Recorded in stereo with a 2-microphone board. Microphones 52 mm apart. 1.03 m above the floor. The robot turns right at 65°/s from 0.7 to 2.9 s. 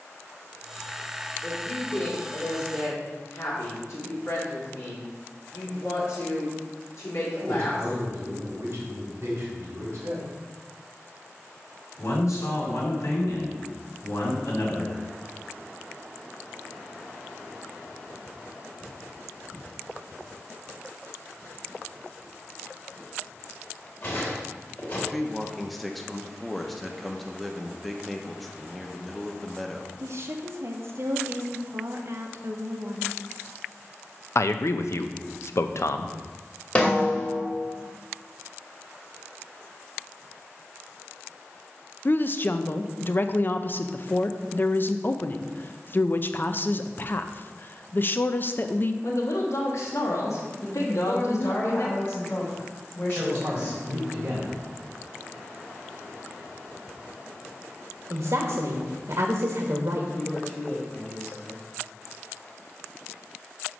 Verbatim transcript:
If you think, Elizabeth, happy to be friends with me, you want to, to make it last. Which invitation to accept. One saw one thing and one another. Three walking sticks from the forest had come to live in the big maple tree near the middle of the meadow. He shook his head, still gazing far out over the water. I agree with you, spoke Tom. Through this jungle, directly opposite the fort, there is an opening, through which passes a path, the shortest that leads. When the little dog snarls, the big dog does not give Alex and Boba, where his hearts leap together. In Saxony, the abbesses had the right to create.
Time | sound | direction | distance
1.4 | a woman speaking | 10° left | 2.5 m
7.4 | a man speaking | 55° right (ahead or behind) | 3.5 m
12.0 | a man speaking | 70° left (ahead or behind) | 4 m
18.8 | cutlery clinking | 45° left (ahead or behind) | 3.5 m
25.1 | a man speaking | centre (ahead or behind) | 0.8 m
30.0 | a woman speaking | 55° right (ahead or behind) | 1.0 m
34.4 | a man speaking | 65° left (ahead or behind) | 0.5 m
36.8 | a snare drum | 30° left (ahead or behind) | 2 m
42.0 | a woman speaking | 40° left (ahead or behind) | 0.5 m
49.0 | a woman speaking | 70° left (ahead or behind) | 2 m
50.9 | a woman speaking | 45° left (ahead or behind) | 4 m
53.1 | a man speaking | 40° right (ahead or behind) | 3.5 m
58.1 | a woman speaking | 75° right (ahead or behind) | 1.1 m
60.1 | a man speaking | 30° left (ahead or behind) | 1.9 m